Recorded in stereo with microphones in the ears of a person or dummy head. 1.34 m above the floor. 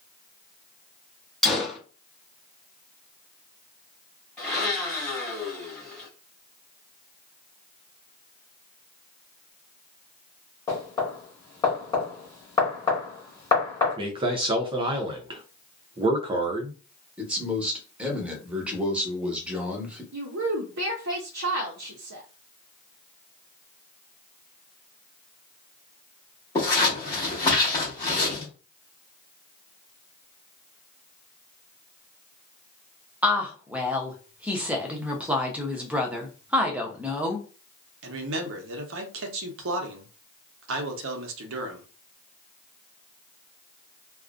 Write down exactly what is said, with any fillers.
Make thyself an island. Work hard. Its most eminent virtuoso was John. You rude, barefaced child, she said. Ah, well, he said in reply to his brother, I don't know. And remember that if I catch you plotting, I will tell Mister Durham.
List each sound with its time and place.
1.4 s a gunshot: centre (ahead or behind), 0.6 m
4.4 s a blender: centre (ahead or behind), 1.3 m
10.7 s knocking: 20° left (ahead or behind), 1.0 m
14.0 s a man speaking: 25° right (ahead or behind), 0.5 m
17.2 s a man speaking: 10° right (ahead or behind), 0.9 m
20.1 s a woman speaking: 70° right (ahead or behind), 0.6 m
26.6 s scissors: 20° left (ahead or behind), 0.9 m
33.2 s a woman speaking: 5° right (ahead or behind), 0.6 m
38.0 s a man speaking: 80° right, 0.7 m